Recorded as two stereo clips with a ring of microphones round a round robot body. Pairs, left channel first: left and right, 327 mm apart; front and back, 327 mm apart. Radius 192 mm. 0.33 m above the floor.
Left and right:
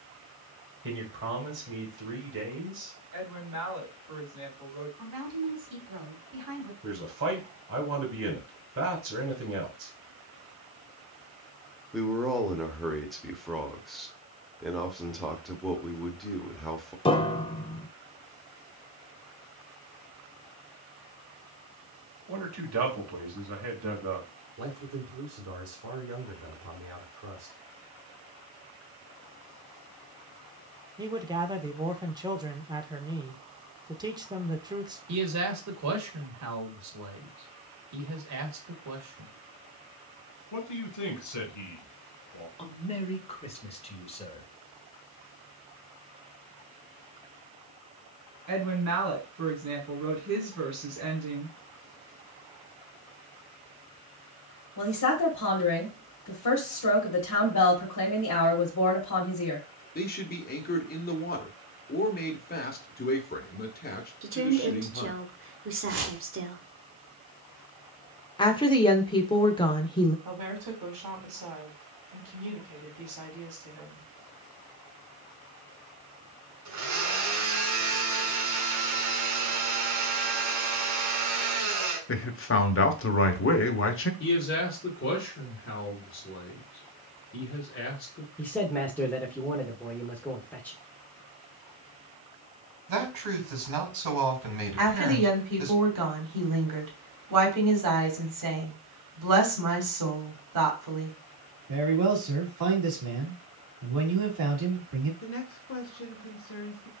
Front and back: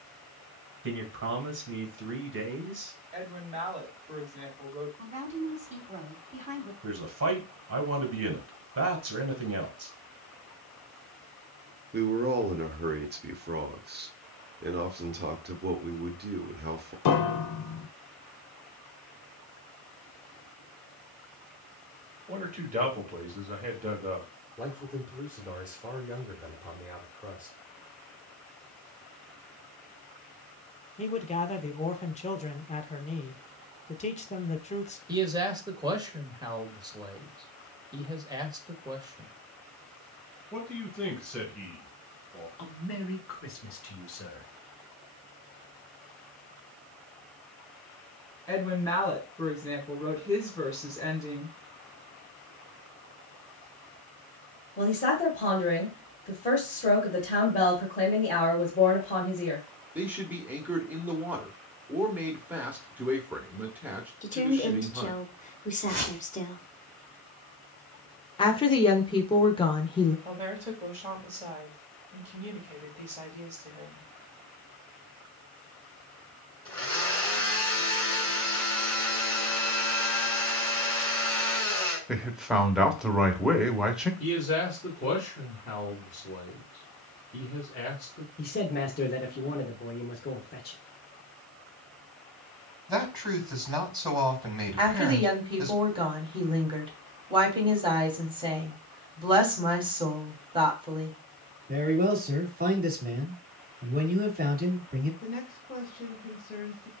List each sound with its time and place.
0.8 s a man speaking: 135° right, 2.5 m
3.1 s a woman speaking: 115° right, 2.5 m
5.0 s a woman speaking: 115° right, 3 m
6.8 s a man speaking: 140° right, 2 m
11.9 s a man speaking: straight behind, 0.9 m
17.1 s a piano: 15° left, 0.7 m
22.3 s a man speaking: 120° right, 2.5 m
24.6 s a man speaking: 95° right, 2.0 m
31.0 s a man speaking: 30° right, 1.0 m
35.1 s a man speaking: 105° right, 1.5 m
40.5 s a man speaking: 85° left, 2 m
42.6 s a man speaking: 25° left, 1.5 m
48.5 s a woman speaking: 80° right, 2 m
54.8 s a woman speaking: 65° left, 1.6 m
60.0 s a man speaking: 100° left, 1.1 m
64.2 s a woman speaking: 60° right, 1.3 m
65.9 s a whoosh: 110° right, 3 m
68.4 s a woman speaking: 45° left, 0.8 m
70.2 s a woman speaking: 105° right, 3 m
76.7 s a blender: 85° right, 2.5 m
82.1 s a man speaking: 95° left, 1.0 m
84.2 s a man speaking: 60° left, 1.8 m
88.4 s a man speaking: 10° left, 1.2 m
92.9 s a man speaking: 105° right, 3 m
94.8 s a woman speaking: 105° right, 2.5 m
101.7 s a man speaking: 120° right, 3 m
105.2 s a woman speaking: 55° left, 1.3 m